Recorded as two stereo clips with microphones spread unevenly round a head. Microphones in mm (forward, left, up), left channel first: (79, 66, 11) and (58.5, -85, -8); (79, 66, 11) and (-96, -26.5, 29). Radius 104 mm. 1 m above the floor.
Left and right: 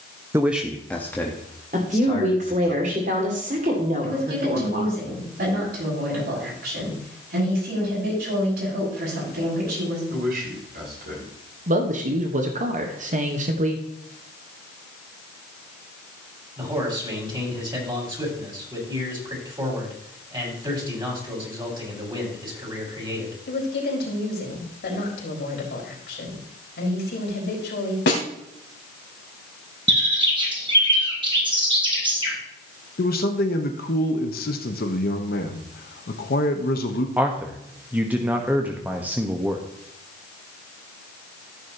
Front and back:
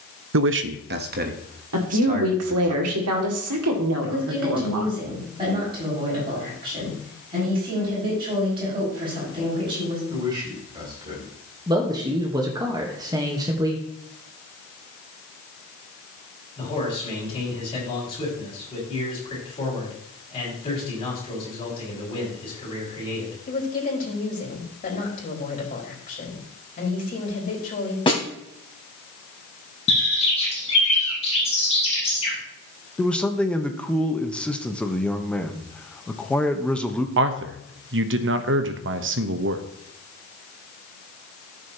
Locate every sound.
0.3 s a man speaking: 175° right, 0.6 m; by 2.7 s 155° left, 2.5 m
1.7 s a woman speaking: 155° right, 2.5 m
4.0 s a woman speaking: 85° right, 6 m
10.1 s a man speaking: 80° right, 6.5 m
11.7 s a man speaking: 80° right, 1.2 m
16.6 s a man speaking: 40° right, 5.5 m
23.5 s a woman speaking: 75° left, 4.5 m
28.1 s a snare drum: 95° left, 3 m
29.9 s a bird: 40° right, 4.5 m
33.0 s a man speaking: 110° left, 1.0 m
37.2 s a man speaking: straight behind, 1.0 m